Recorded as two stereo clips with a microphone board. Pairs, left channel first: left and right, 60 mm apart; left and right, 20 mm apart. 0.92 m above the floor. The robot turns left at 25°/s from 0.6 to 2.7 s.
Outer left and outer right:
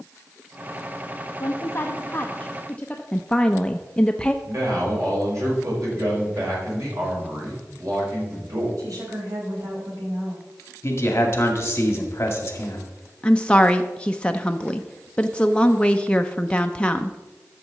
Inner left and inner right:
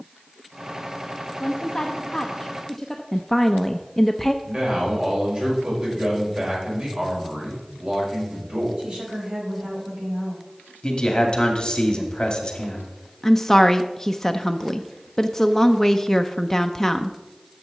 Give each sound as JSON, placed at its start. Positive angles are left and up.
{"t": 1.4, "sound": "a woman speaking", "azimuth_deg": 55, "distance_m": 0.8}
{"t": 3.1, "sound": "a woman speaking", "side_deg": 15, "distance_m": 0.5}
{"t": 4.4, "sound": "a man speaking", "side_deg": -65, "distance_m": 4.5}
{"t": 8.8, "sound": "a woman speaking", "side_deg": -75, "distance_m": 4.5}
{"t": 10.8, "sound": "a man speaking", "side_deg": 40, "distance_m": 2.0}
{"t": 13.2, "sound": "a woman speaking", "side_deg": 20, "distance_m": 0.5}